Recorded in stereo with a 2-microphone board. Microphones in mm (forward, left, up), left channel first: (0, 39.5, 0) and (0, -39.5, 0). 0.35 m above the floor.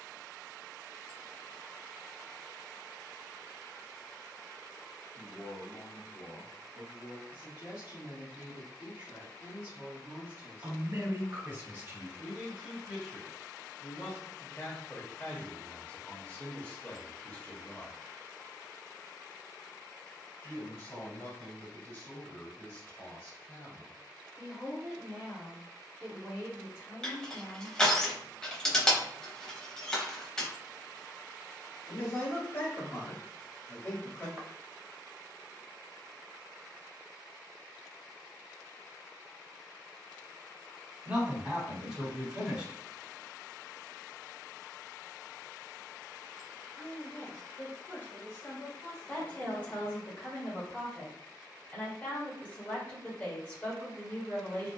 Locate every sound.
5.2 s a man speaking: 5° left (ahead or behind), 1.1 m
7.3 s a woman speaking: 25° right (ahead or behind), 1.9 m
10.6 s a man speaking: 30° right (ahead or behind), 1.6 m
12.2 s a man speaking: 15° right (ahead or behind), 1.4 m
14.4 s a man speaking: 25° left (ahead or behind), 0.8 m
20.4 s a man speaking: 35° left (ahead or behind), 1.7 m
24.4 s a woman speaking: 20° right (ahead or behind), 0.8 m
27.0 s crushing: 10° left (ahead or behind), 0.7 m
31.9 s a man speaking: 35° left (ahead or behind), 1.5 m
34.4 s footsteps: 35° right (ahead or behind), 0.7 m
41.0 s a man speaking: 15° right (ahead or behind), 1.6 m
46.8 s a woman speaking: 35° left (ahead or behind), 1.3 m
49.1 s a woman speaking: 20° left (ahead or behind), 1.2 m